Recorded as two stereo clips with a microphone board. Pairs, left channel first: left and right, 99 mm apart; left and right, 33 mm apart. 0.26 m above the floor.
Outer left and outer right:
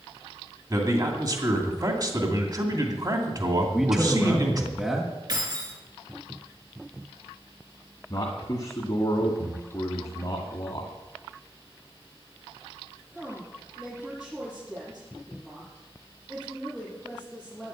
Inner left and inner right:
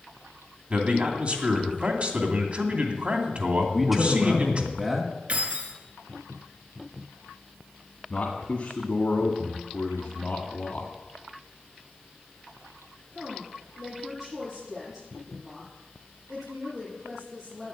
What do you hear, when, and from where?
0.7 s a man speaking: 40° right (ahead or behind), 2.5 m
3.6 s a man speaking: 5° right (ahead or behind), 2.5 m
5.3 s keys jangling: 40° right (ahead or behind), 2.5 m
8.1 s a man speaking: 40° left (ahead or behind), 1.7 m
13.1 s a woman speaking: 10° right (ahead or behind), 8.5 m